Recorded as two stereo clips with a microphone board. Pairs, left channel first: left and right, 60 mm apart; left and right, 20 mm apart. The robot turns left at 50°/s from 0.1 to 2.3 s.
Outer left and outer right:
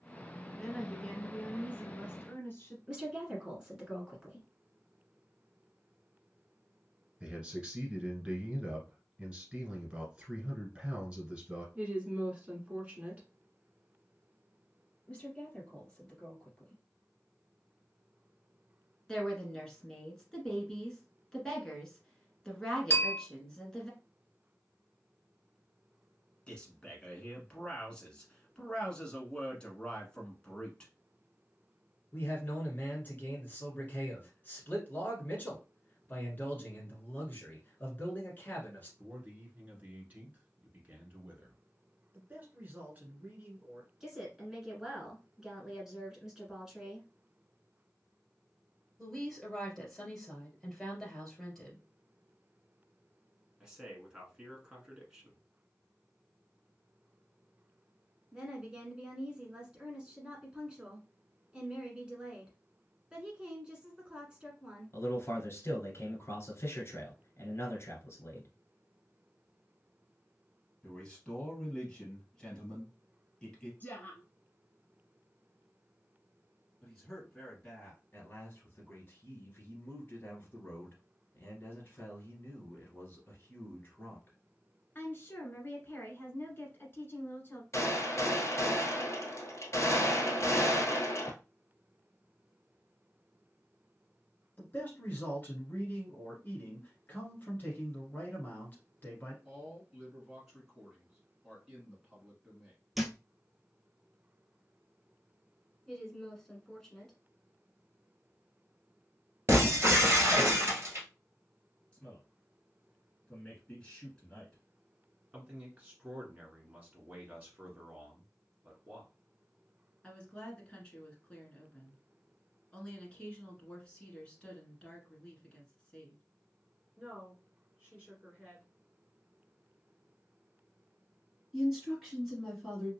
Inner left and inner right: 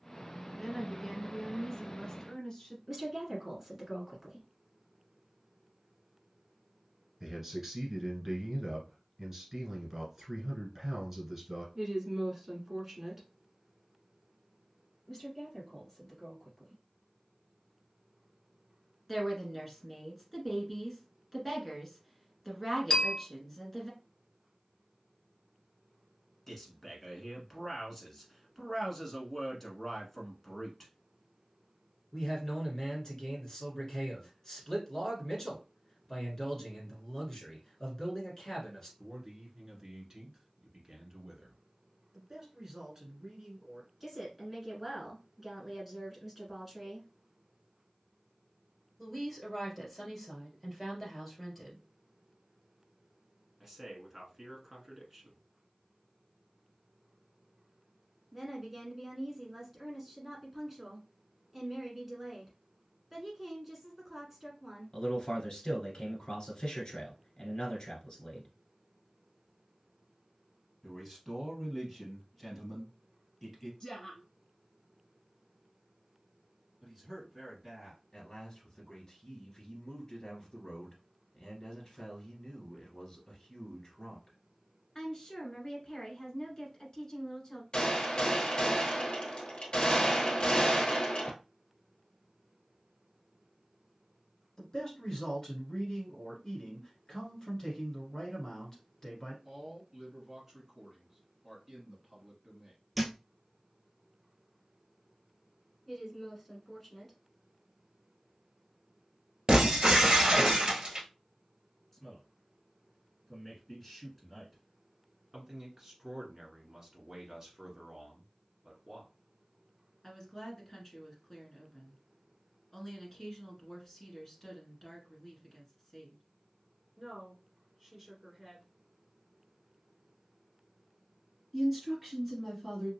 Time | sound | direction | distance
0.5 | a woman speaking | 170° left | 1.3 m
2.9 | a woman speaking | 15° right (ahead or behind) | 1.5 m
7.2 | a man speaking | 15° right (ahead or behind) | 1.5 m
11.8 | a woman speaking | 25° right (ahead or behind) | 1.1 m
15.1 | a woman speaking | 20° left (ahead or behind) | 2 m
19.1 | a woman speaking | 10° left (ahead or behind) | 1.4 m
22.9 | a bell | 40° left (ahead or behind) | 1.7 m
26.5 | a man speaking | 15° left (ahead or behind) | 1.1 m
32.1 | a man speaking | 30° left (ahead or behind) | 1.6 m
39.0 | a man speaking | 30° right (ahead or behind) | 1.3 m
42.1 | a man speaking | 30° right (ahead or behind) | 1.4 m
44.0 | a woman speaking | 10° right (ahead or behind) | 1.6 m
49.0 | a woman speaking | 5° left (ahead or behind) | 2 m
53.6 | a man speaking | 15° right (ahead or behind) | 1.1 m
58.3 | a woman speaking | 15° right (ahead or behind) | 1.3 m
64.9 | a man speaking | 45° left (ahead or behind) | 1.5 m
70.8 | a man speaking | 15° left (ahead or behind) | 2 m
73.8 | a woman speaking | 30° left (ahead or behind) | 1.3 m
76.8 | a man speaking | 15° left (ahead or behind) | 2.5 m
78.1 | a man speaking | 35° left (ahead or behind) | 1.6 m
85.0 | a woman speaking | 35° left (ahead or behind) | 1.4 m
87.7 | a gunshot | 55° left (ahead or behind) | 1.2 m
94.6 | a man speaking | 35° left (ahead or behind) | 1.6 m
99.5 | a man speaking | 5° right (ahead or behind) | 1.6 m
103.0 | a thud | centre (ahead or behind) | 0.8 m
105.9 | a woman speaking | 5° left (ahead or behind) | 1.1 m
109.5 | breaking glass | 45° right (ahead or behind) | 1.4 m
111.9 | a man speaking | 15° left (ahead or behind) | 2.5 m
115.3 | a man speaking | 25° right (ahead or behind) | 1.2 m
120.0 | a woman speaking | 15° left (ahead or behind) | 1.4 m
127.0 | a woman speaking | 20° right (ahead or behind) | 2 m
131.5 | a woman speaking | 5° right (ahead or behind) | 2.0 m